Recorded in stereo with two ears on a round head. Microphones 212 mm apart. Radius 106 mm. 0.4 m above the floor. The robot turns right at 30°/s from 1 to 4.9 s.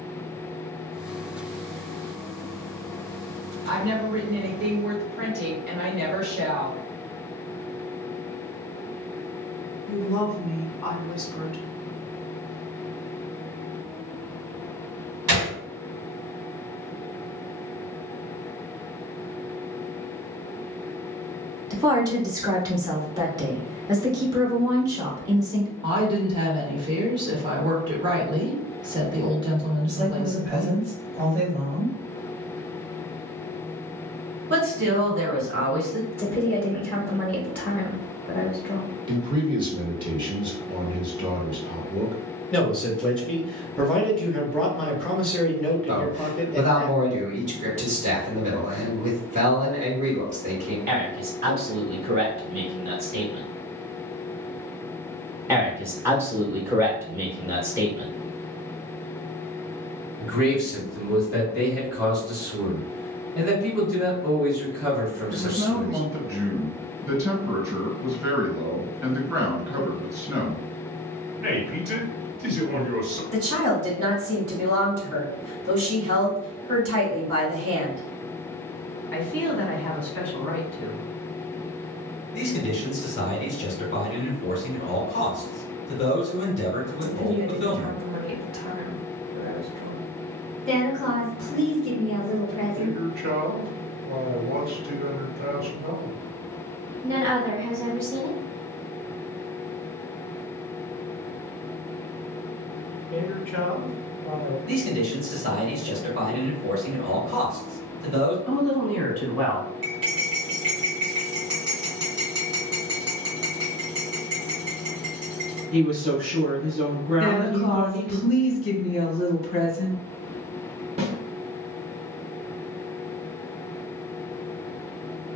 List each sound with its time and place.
3.6 s a woman speaking: 105° right, 1.3 m; by 6.8 s 70° right, 1.3 m
9.9 s a woman speaking: 5° left (ahead or behind), 1.3 m
15.3 s a gunshot: 75° right (ahead or behind), 1.8 m
21.7 s a woman speaking: 15° right (ahead or behind), 0.8 m
25.8 s a woman speaking: 20° right (ahead or behind), 1.0 m
29.8 s a woman speaking: 30° right (ahead or behind), 1.9 m
34.5 s a woman speaking: 50° right (ahead or behind), 1.9 m
36.1 s a woman speaking: 10° left (ahead or behind), 0.7 m
39.1 s a man speaking: 20° right (ahead or behind), 0.9 m
42.5 s a man speaking: 5° left (ahead or behind), 0.9 m
45.9 s a man speaking: 30° right (ahead or behind), 1.3 m
50.9 s a man speaking: 40° right (ahead or behind), 1.3 m
55.5 s a man speaking: 10° right (ahead or behind), 0.9 m
60.2 s a man speaking: 15° right (ahead or behind), 1.6 m
65.3 s a man speaking: 15° right (ahead or behind), 1.6 m
71.4 s a man speaking: 45° right (ahead or behind), 1.8 m
73.3 s a woman speaking: 55° right (ahead or behind), 1.9 m
79.1 s a man speaking: 10° left (ahead or behind), 1.1 m
82.3 s a man speaking: 30° left (ahead or behind), 1.4 m
86.9 s a woman speaking: 40° right (ahead or behind), 1.7 m
90.7 s a woman speaking: centre (ahead or behind), 1.5 m
92.8 s a man speaking: 40° right (ahead or behind), 1.1 m
97.0 s a woman speaking: 10° right (ahead or behind), 0.8 m
103.1 s a man speaking: 10° left (ahead or behind), 1.0 m
104.7 s a man speaking: 40° right (ahead or behind), 1.8 m
108.5 s a woman speaking: centre (ahead or behind), 1.2 m
109.8 s cutlery clinking: 20° right (ahead or behind), 1.9 m
115.7 s a woman speaking: 35° right (ahead or behind), 1.4 m
117.2 s a woman speaking: 25° left (ahead or behind), 0.9 m
121.0 s a snare drum: 25° right (ahead or behind), 0.7 m